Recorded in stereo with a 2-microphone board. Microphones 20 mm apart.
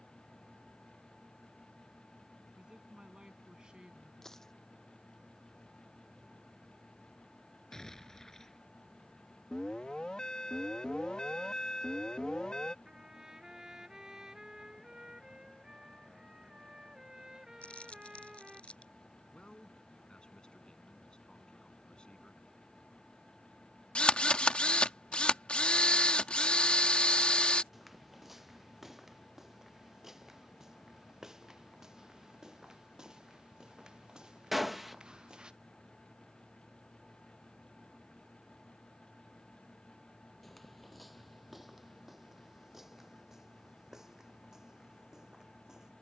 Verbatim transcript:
As if my life were shaving. Well, asked Mister Damon as talking on the receiver.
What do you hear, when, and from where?
2.6 s a woman speaking: 45° right (ahead or behind); by 4.1 s 50° right (ahead or behind)
4.2 s a dropped coin: 20° left (ahead or behind)
7.7 s an explosion: 30° left (ahead or behind)
9.5 s an alarm: 45° left (ahead or behind)
12.8 s a trumpet: 35° right (ahead or behind)
17.6 s crumpling: 80° left
19.3 s a man speaking: 50° left (ahead or behind)
23.9 s a drill: 75° left (ahead or behind)
27.7 s footsteps: 10° right (ahead or behind); by 35.5 s 45° right (ahead or behind)
34.5 s a gunshot: 10° right (ahead or behind)
40.4 s footsteps: 10° left (ahead or behind); by 45.9 s 30° right (ahead or behind)